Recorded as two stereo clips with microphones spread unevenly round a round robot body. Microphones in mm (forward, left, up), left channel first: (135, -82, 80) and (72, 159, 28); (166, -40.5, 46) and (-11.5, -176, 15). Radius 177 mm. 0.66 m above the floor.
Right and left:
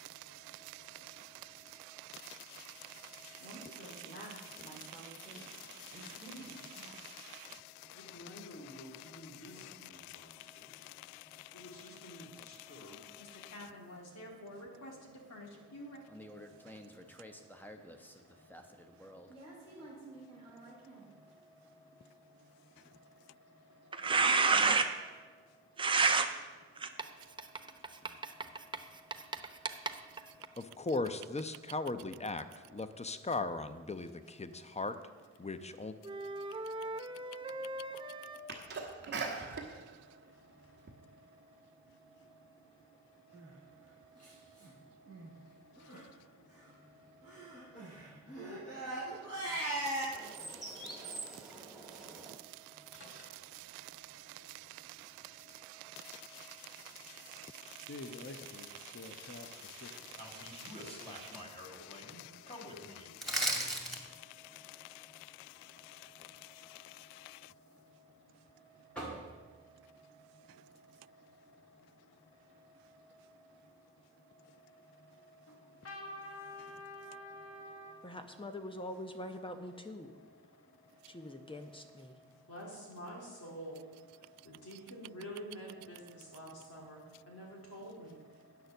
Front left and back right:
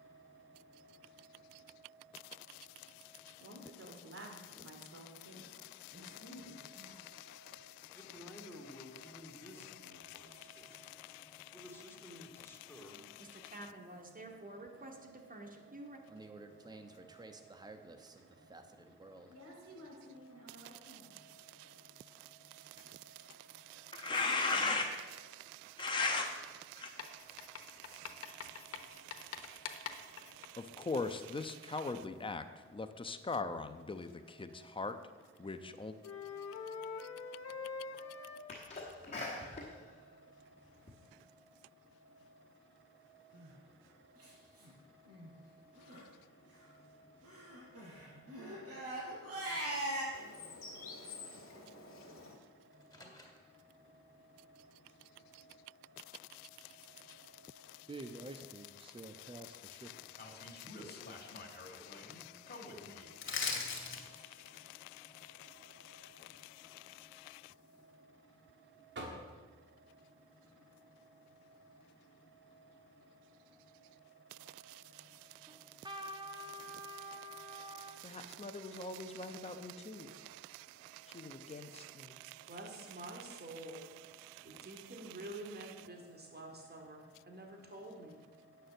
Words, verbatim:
Muito ensinado, mas não ensino. Mister Chapman was therefore requested to furnish a few on the ordered planes were traced the hieroglyphs of the faceted world. Yes, he wants to meet an hour like him. Of course, this cowardly act left a scar on Billy the Kid's heart, which only... Gee, I could uh, pass the fifty. I'll teach you to slash my aeroplane. Come with me. Perhaps Mother was always right about me too. She was against me. Bless my soul. The deacon really meant business last summer and never told me.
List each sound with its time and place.
3.4 s a woman speaking: 120° right, 1.8 m; by 7.0 s 170° left, 2.5 m
7.9 s a man speaking: 45° right, 2 m
13.2 s a woman speaking: 100° right, 1.6 m
16.1 s a man speaking: 175° right, 0.6 m
19.3 s a woman speaking: 155° right, 3 m
23.9 s tearing paper: 105° left, 0.6 m
27.0 s writing: 30° left, 0.8 m
30.6 s a man speaking: 15° right, 0.6 m
36.0 s a flute: 30° left, 0.8 m
38.5 s a sneeze: 105° left, 1.1 m
43.3 s crying: 145° right, 4 m
50.1 s a bird: 20° left, 2 m
52.7 s a microwave: 40° right, 2.5 m
57.9 s a man speaking: 105° right, 0.6 m
60.2 s a man speaking: 5° right, 2.5 m
63.2 s crushing: 20° left, 2 m
69.0 s knocking: 170° right, 1.3 m
75.5 s a trumpet: 85° right, 1.4 m
78.0 s a woman speaking: 5° right, 0.7 m
82.5 s a woman speaking: 110° right, 2.0 m